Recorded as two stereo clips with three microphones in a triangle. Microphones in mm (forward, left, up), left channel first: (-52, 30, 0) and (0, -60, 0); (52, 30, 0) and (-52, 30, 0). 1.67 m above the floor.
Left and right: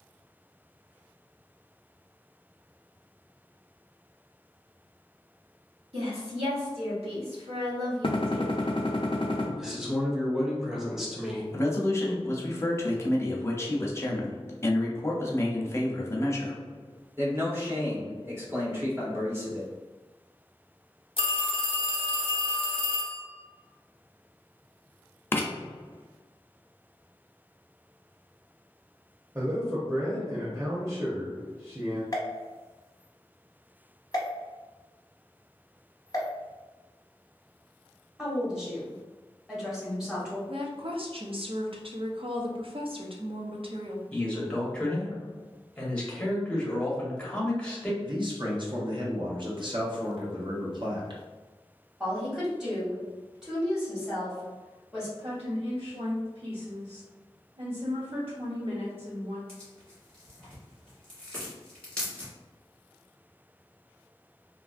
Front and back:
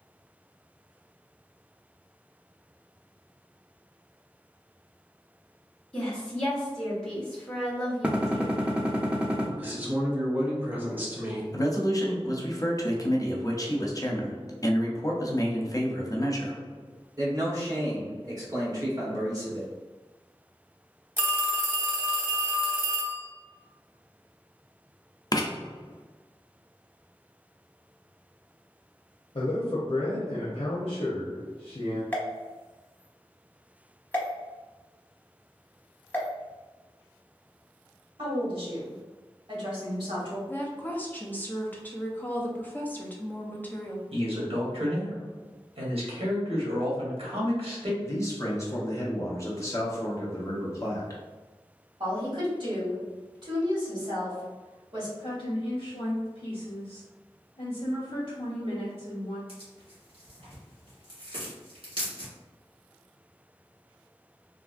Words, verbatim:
Yes, yes, dear beast, for I love you dearly. This is one of your wedding presents to me. The resolution was referred to a committee of which he was chairman, and a report was made in favor of the measure. They've no shame, explained Trifon Borisovich. A loaf of bread and a pound of sugar, she answered. How old is she? Addressing himself to her. That question served to recall the professor to more material. He is a doctrinaire, and his characters are often comic stick. These springs form the headwaters of the south fork of the River Platte. All he could do to amuse himself was cut in inch-length pieces and simmer for twenty minutes in one.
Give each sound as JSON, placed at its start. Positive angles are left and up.
{"t": 5.9, "sound": "a woman speaking", "azimuth_deg": -80, "distance_m": 1.3}
{"t": 8.0, "sound": "a gunshot", "azimuth_deg": 105, "distance_m": 0.6}
{"t": 9.6, "sound": "a man speaking", "azimuth_deg": -140, "distance_m": 0.6}
{"t": 11.5, "sound": "a man speaking", "azimuth_deg": 55, "distance_m": 0.6}
{"t": 17.2, "sound": "a man speaking", "azimuth_deg": -125, "distance_m": 1.3}
{"t": 21.2, "sound": "a phone ringing", "azimuth_deg": 110, "distance_m": 0.9}
{"t": 25.3, "sound": "writing", "azimuth_deg": 55, "distance_m": 0.5}
{"t": 29.4, "sound": "a man speaking", "azimuth_deg": 0, "distance_m": 0.7}
{"t": 32.1, "sound": "a pop", "azimuth_deg": 75, "distance_m": 0.8}
{"t": 38.2, "sound": "a woman speaking", "azimuth_deg": -145, "distance_m": 1.5}
{"t": 40.5, "sound": "a woman speaking", "azimuth_deg": -70, "distance_m": 0.5}
{"t": 44.1, "sound": "a man speaking", "azimuth_deg": -160, "distance_m": 1.1}
{"t": 48.0, "sound": "a man speaking", "azimuth_deg": -50, "distance_m": 0.9}
{"t": 52.0, "sound": "a woman speaking", "azimuth_deg": -145, "distance_m": 1.8}
{"t": 55.2, "sound": "a woman speaking", "azimuth_deg": -30, "distance_m": 1.2}
{"t": 59.5, "sound": "tearing paper", "azimuth_deg": -160, "distance_m": 1.5}